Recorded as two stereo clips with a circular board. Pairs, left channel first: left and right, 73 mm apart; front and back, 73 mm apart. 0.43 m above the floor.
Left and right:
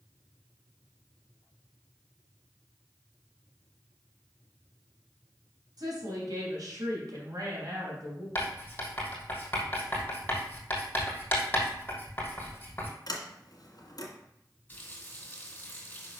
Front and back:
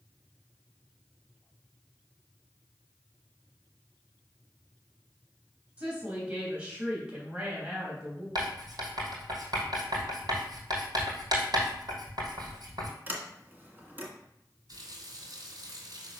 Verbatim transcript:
Cicely gave a shriek and ran out of the wood.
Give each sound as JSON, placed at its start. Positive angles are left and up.
{"t": 5.8, "sound": "a woman speaking", "azimuth_deg": -105, "distance_m": 2.5}
{"t": 8.3, "sound": "writing", "azimuth_deg": 155, "distance_m": 2.5}
{"t": 13.1, "sound": "a sliding door", "azimuth_deg": 115, "distance_m": 1.5}
{"t": 14.7, "sound": "a running tap", "azimuth_deg": 155, "distance_m": 3.0}